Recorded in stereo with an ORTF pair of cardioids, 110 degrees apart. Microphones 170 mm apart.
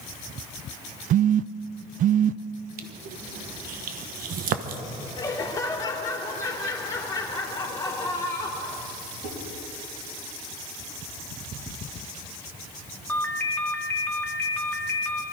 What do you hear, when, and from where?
1.1 s a phone buzzing: 55° right, 0.5 m
2.8 s crushing: 60° right, 1.0 m
5.2 s laughter: 20° left, 3 m
9.2 s dishes clattering: 70° right, 7 m
13.1 s a ringtone: 15° left, 1.9 m